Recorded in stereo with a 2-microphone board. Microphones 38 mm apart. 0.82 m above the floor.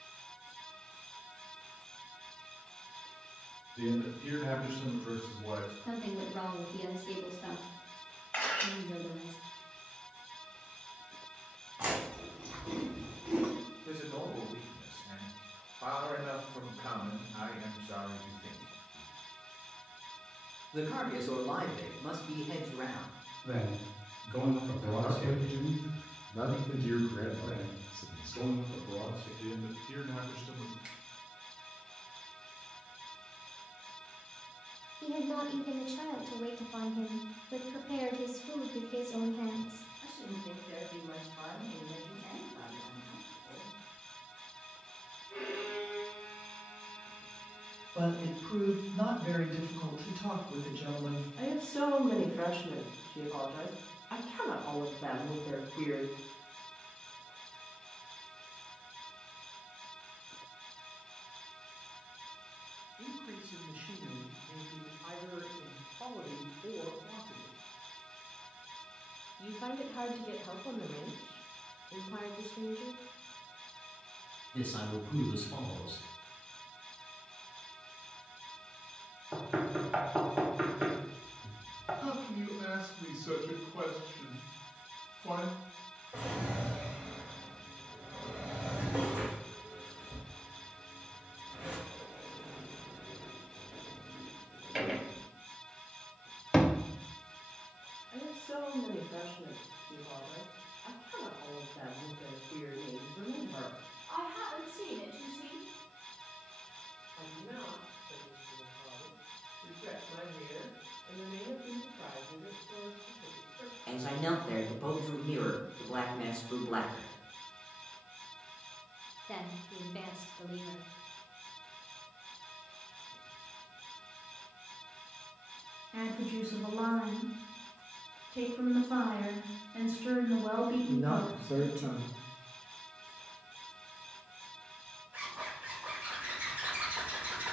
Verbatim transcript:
Going up a broad slope, Jimmy? Not even dear grandpa Right. is going up a broad slope. but it proved not very difficult to talk with the gentleman. I had so many freshmen, she apologized. I cannot all of them with their weird. Increase in machinery may be either in quality or quantity. You find it hard to get help on the ranch? Inquired the stranger. This I will prove as follows. How can you ask me such a question? Why? I have so many freshmen, she apologized. I cannot all of them with their weird names remember. I haven't seen it, you see. I do not, said Mister Macaulay, regret my here, and remain of being deprived of it for a specific purpose. As I knelt there, the boat drew nearer, the black mass grew blacker. Then he advanced the lever. Add produce of a lime. Take from the fire and stir in the well-beaten Not the third time.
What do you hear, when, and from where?
3.8 s a man speaking: 65° right (ahead or behind), 1.6 m
5.8 s a woman speaking: 30° left (ahead or behind), 1.2 m
8.3 s a camera shutter: 75° left (ahead or behind), 1.2 m
11.8 s chewing: 80° right, 1.6 m
13.8 s a man speaking: 60° right (ahead or behind), 1.8 m
20.7 s a man speaking: 5° right (ahead or behind), 0.6 m
23.4 s a man speaking: 70° right (ahead or behind), 1.5 m
24.8 s a man speaking: 35° left (ahead or behind), 0.5 m
27.4 s a man speaking: 55° right (ahead or behind), 1.7 m
29.4 s a man speaking: 5° right (ahead or behind), 0.7 m
30.8 s a finger snap: 20° right (ahead or behind), 0.8 m
35.0 s a woman speaking: 10° left (ahead or behind), 0.6 m
40.0 s a woman speaking: 55° right (ahead or behind), 1.4 m
45.3 s a violin: 65° left (ahead or behind), 1.1 m
47.9 s a woman speaking: 50° right (ahead or behind), 1.4 m
51.4 s a woman speaking: 30° left (ahead or behind), 1.2 m
63.0 s a man speaking: 35° right (ahead or behind), 0.6 m
69.4 s a woman speaking: 35° left (ahead or behind), 0.6 m
74.5 s a man speaking: 45° left (ahead or behind), 1.4 m
79.3 s knocking: 25° right (ahead or behind), 0.6 m
82.0 s a man speaking: 25° right (ahead or behind), 1.0 m
86.1 s a drawer: 80° right, 1.6 m
91.9 s a sliding door: 15° right (ahead or behind), 1.0 m
96.5 s a thud: 15° left (ahead or behind), 0.5 m
98.1 s a woman speaking: 45° left (ahead or behind), 1.5 m
104.1 s a woman speaking: 40° right (ahead or behind), 0.7 m
107.2 s a woman speaking: 70° right (ahead or behind), 1.7 m
113.9 s a man speaking: 30° left (ahead or behind), 0.9 m
119.3 s a woman speaking: 30° left (ahead or behind), 0.5 m
125.9 s a woman speaking: 65° right (ahead or behind), 1.0 m
130.9 s a man speaking: 15° right (ahead or behind), 0.6 m
135.1 s a zipper: 60° right (ahead or behind), 1.5 m